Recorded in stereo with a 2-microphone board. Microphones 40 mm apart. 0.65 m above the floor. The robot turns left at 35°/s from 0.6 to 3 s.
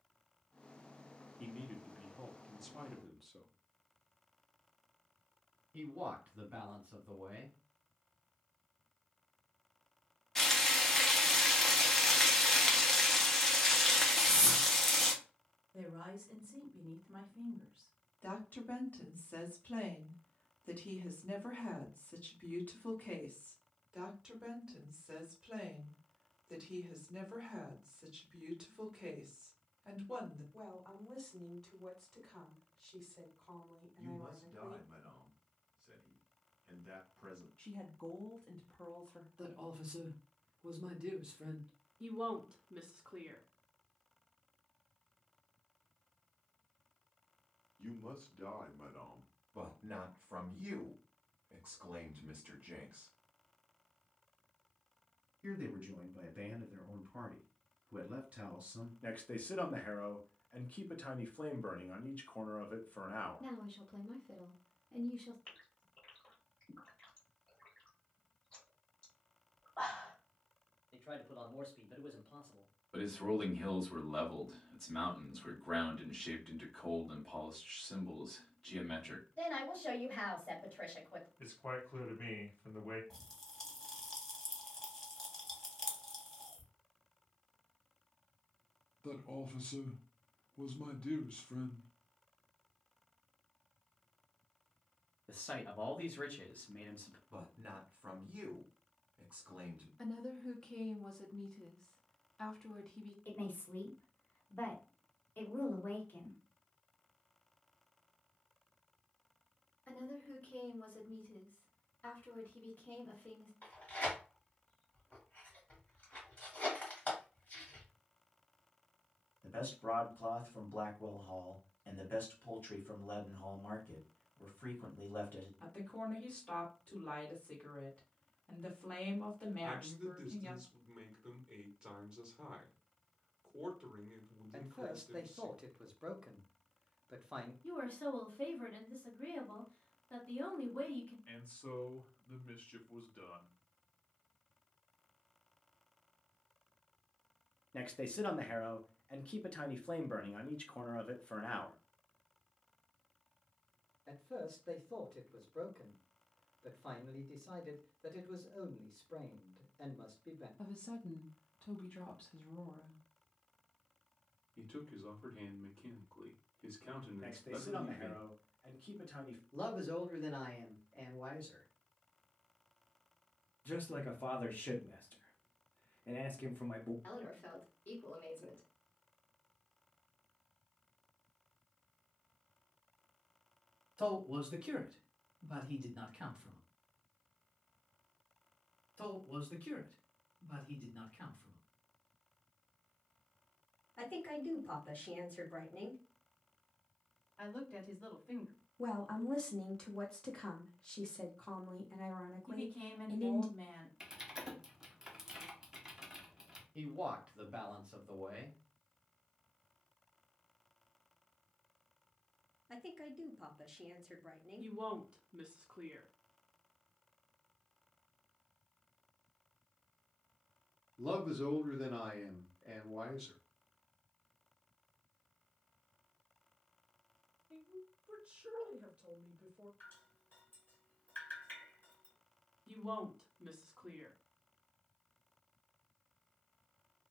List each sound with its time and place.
1.4 s a man speaking: 15° left (ahead or behind), 0.5 m; by 3.5 s centre (ahead or behind), 0.5 m
5.7 s a man speaking: 40° right (ahead or behind), 1.2 m
10.3 s frying: 10° left (ahead or behind), 0.6 m
14.1 s a whoosh: 20° right (ahead or behind), 0.9 m
15.7 s a woman speaking: 10° right (ahead or behind), 1.1 m
18.2 s a woman speaking: 45° left (ahead or behind), 0.9 m
23.9 s a woman speaking: 20° right (ahead or behind), 1.1 m
30.5 s a woman speaking: 5° left (ahead or behind), 1.4 m
34.0 s a man speaking: 20° right (ahead or behind), 1.5 m
37.6 s a woman speaking: 25° left (ahead or behind), 0.5 m
39.4 s a man speaking: 25° right (ahead or behind), 0.7 m
42.0 s a woman speaking: 20° right (ahead or behind), 0.5 m
47.8 s a man speaking: 30° left (ahead or behind), 0.9 m
49.5 s a man speaking: 35° right (ahead or behind), 0.8 m
55.4 s a man speaking: 40° right (ahead or behind), 1.3 m
59.0 s a man speaking: 40° left (ahead or behind), 0.6 m
63.4 s a woman speaking: 25° left (ahead or behind), 0.9 m
65.5 s a gasp: 25° left (ahead or behind), 1.1 m
70.9 s a man speaking: 30° left (ahead or behind), 1.4 m
72.9 s a man speaking: 10° left (ahead or behind), 1.4 m
79.4 s a woman speaking: 40° left (ahead or behind), 1.7 m
81.4 s a man speaking: 55° left (ahead or behind), 1.3 m
83.1 s a pop: 10° left (ahead or behind), 0.8 m
89.0 s a man speaking: 25° left (ahead or behind), 0.6 m
95.3 s a man speaking: 40° left (ahead or behind), 0.7 m
97.3 s a man speaking: 40° right (ahead or behind), 1.3 m
100.0 s a woman speaking: 15° left (ahead or behind), 0.6 m
103.2 s a woman speaking: 55° left (ahead or behind), 1.1 m
109.9 s a woman speaking: 50° left (ahead or behind), 1.4 m
113.6 s tearing paper: 40° left (ahead or behind), 1.7 m
119.4 s a man speaking: 55° left (ahead or behind), 1.3 m
125.6 s a woman speaking: 35° left (ahead or behind), 1.3 m
129.6 s a man speaking: 20° right (ahead or behind), 1.0 m
134.5 s a man speaking: 20° right (ahead or behind), 0.6 m
137.6 s a woman speaking: 40° left (ahead or behind), 1.2 m
141.3 s a man speaking: 40° left (ahead or behind), 0.9 m
147.7 s a man speaking: 30° left (ahead or behind), 0.5 m
154.1 s a man speaking: 10° left (ahead or behind), 1.2 m
160.6 s a woman speaking: 30° left (ahead or behind), 0.6 m
164.6 s a man speaking: 25° left (ahead or behind), 1.3 m
167.2 s a man speaking: 25° left (ahead or behind), 1.7 m
169.5 s a man speaking: 35° left (ahead or behind), 1.4 m
173.7 s a man speaking: 50° left (ahead or behind), 0.9 m
177.0 s a woman speaking: 50° left (ahead or behind), 1.1 m
184.0 s a man speaking: 25° right (ahead or behind), 0.9 m
189.0 s a man speaking: 40° left (ahead or behind), 1.4 m
194.0 s a woman speaking: 40° left (ahead or behind), 1.9 m
197.4 s a woman speaking: 30° left (ahead or behind), 1.6 m
198.8 s a woman speaking: 20° left (ahead or behind), 0.8 m
202.5 s a woman speaking: 35° left (ahead or behind), 1.6 m
204.0 s typing on a keyboard: 15° right (ahead or behind), 0.6 m
206.8 s a man speaking: 30° right (ahead or behind), 0.9 m
212.7 s a woman speaking: 10° right (ahead or behind), 0.6 m
214.6 s a woman speaking: 25° right (ahead or behind), 0.5 m
221.0 s a man speaking: centre (ahead or behind), 0.7 m
227.5 s a woman speaking: 30° right (ahead or behind), 0.8 m
229.8 s dripping: 50° left (ahead or behind), 1.7 m
232.7 s a woman speaking: 15° right (ahead or behind), 1.2 m